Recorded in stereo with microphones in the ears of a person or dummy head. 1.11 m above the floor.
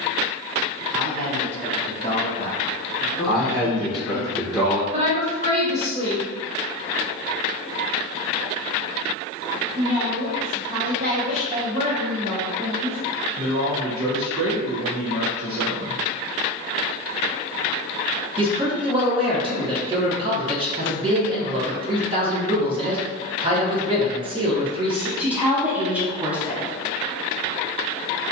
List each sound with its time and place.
0.9 s a man speaking: 5° left (ahead or behind), 0.8 m; by 4.2 s 15° left (ahead or behind), 1.4 m
3.2 s a man speaking: 25° right (ahead or behind), 0.7 m
4.9 s a woman speaking: 35° right (ahead or behind), 0.6 m
9.8 s a woman speaking: 45° right (ahead or behind), 1.0 m
13.4 s a man speaking: 50° right (ahead or behind), 0.5 m
18.4 s a man speaking: 30° right (ahead or behind), 0.6 m
25.2 s a woman speaking: 5° right (ahead or behind), 0.5 m